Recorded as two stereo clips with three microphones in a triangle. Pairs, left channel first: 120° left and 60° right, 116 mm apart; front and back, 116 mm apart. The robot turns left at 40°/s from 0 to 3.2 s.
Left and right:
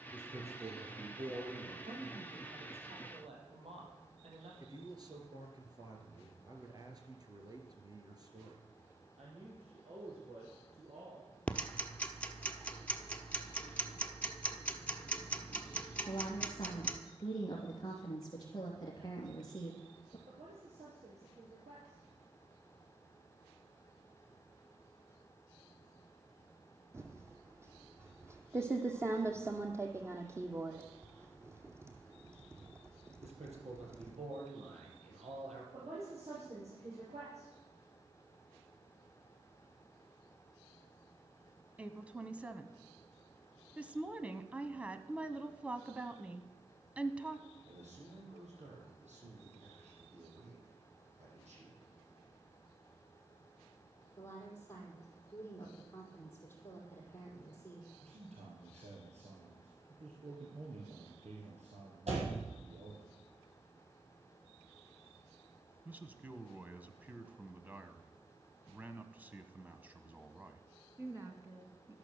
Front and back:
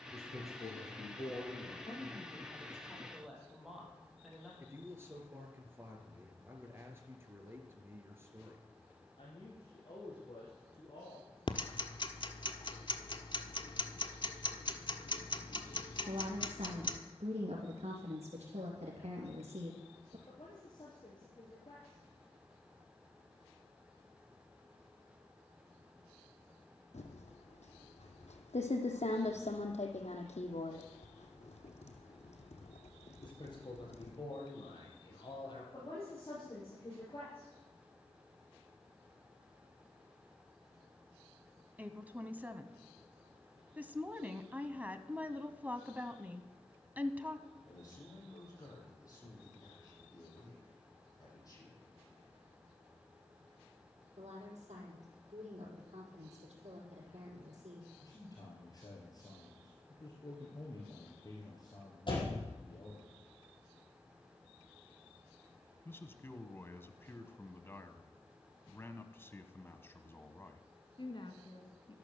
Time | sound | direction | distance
0.1 | a man speaking | 15° left | 4 m
1.9 | a woman speaking | 40° right | 6 m
4.6 | a man speaking | 110° right | 3 m
9.2 | a man speaking | 45° right | 5.5 m
11.5 | ticking | 40° left | 1.2 m
16.1 | a woman speaking | 175° left | 3 m
20.3 | a woman speaking | 45° right | 3.5 m
26.9 | typing on a keyboard | 5° left | 2.0 m
33.2 | a man speaking | 45° right | 5 m
35.7 | a woman speaking | 60° right | 7 m
41.8 | a woman speaking | 125° right | 1.0 m
47.6 | a man speaking | 60° right | 7.5 m
54.2 | a woman speaking | 170° right | 5 m
58.0 | a man speaking | 55° right | 3.5 m
62.1 | a door slam | 45° right | 6 m
65.8 | a man speaking | 15° right | 1.0 m
71.0 | a woman speaking | 5° right | 1.9 m